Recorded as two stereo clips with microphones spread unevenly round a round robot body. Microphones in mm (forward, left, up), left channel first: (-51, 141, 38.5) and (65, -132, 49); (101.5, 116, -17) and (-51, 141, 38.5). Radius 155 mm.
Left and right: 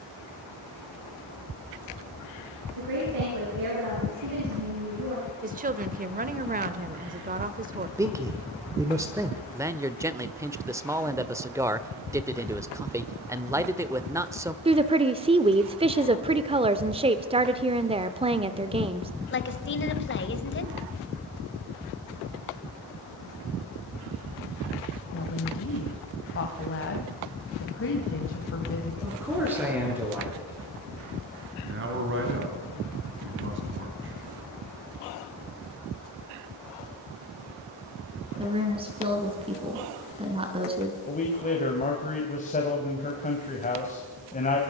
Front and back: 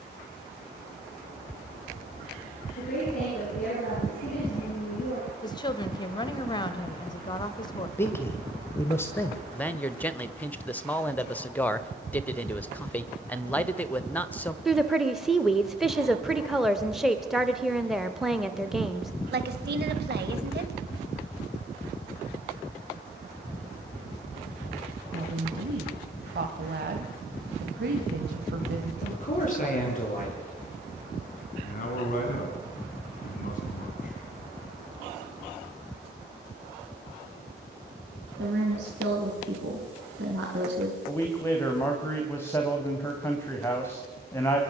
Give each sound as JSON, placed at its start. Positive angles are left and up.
{"t": 2.8, "sound": "a woman speaking", "azimuth_deg": -50, "distance_m": 7.0}
{"t": 5.4, "sound": "a woman speaking", "azimuth_deg": -15, "distance_m": 1.2}
{"t": 8.0, "sound": "a man speaking", "azimuth_deg": 10, "distance_m": 1.4}
{"t": 9.5, "sound": "a man speaking", "azimuth_deg": 10, "distance_m": 1.1}
{"t": 14.7, "sound": "a woman speaking", "azimuth_deg": -30, "distance_m": 1.0}
{"t": 19.3, "sound": "a woman speaking", "azimuth_deg": 160, "distance_m": 2.0}
{"t": 25.1, "sound": "a woman speaking", "azimuth_deg": 155, "distance_m": 2.0}
{"t": 29.0, "sound": "a man speaking", "azimuth_deg": 20, "distance_m": 8.0}
{"t": 31.6, "sound": "a man speaking", "azimuth_deg": -20, "distance_m": 3.5}
{"t": 38.4, "sound": "a woman speaking", "azimuth_deg": -140, "distance_m": 4.0}
{"t": 41.1, "sound": "a man speaking", "azimuth_deg": 50, "distance_m": 3.0}